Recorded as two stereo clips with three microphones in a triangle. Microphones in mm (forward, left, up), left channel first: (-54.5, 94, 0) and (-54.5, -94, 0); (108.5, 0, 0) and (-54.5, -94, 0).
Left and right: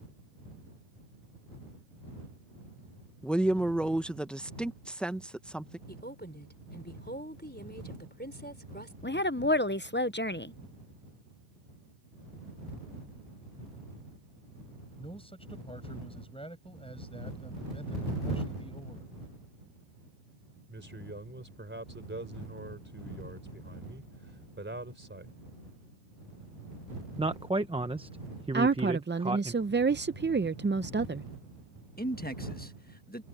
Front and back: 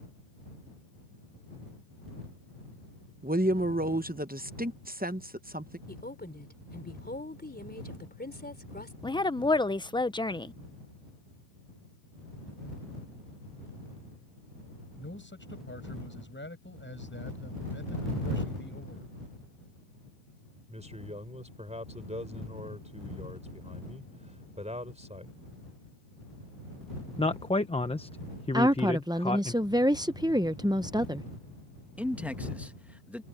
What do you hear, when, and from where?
3.2 s a woman speaking: 175° left
5.9 s a woman speaking: 60° left
9.0 s a woman speaking: 90° left
15.0 s a man speaking: 30° left
20.7 s a man speaking: 95° right
27.2 s a man speaking: 30° right
28.5 s a woman speaking: 80° right
32.0 s a man speaking: 125° left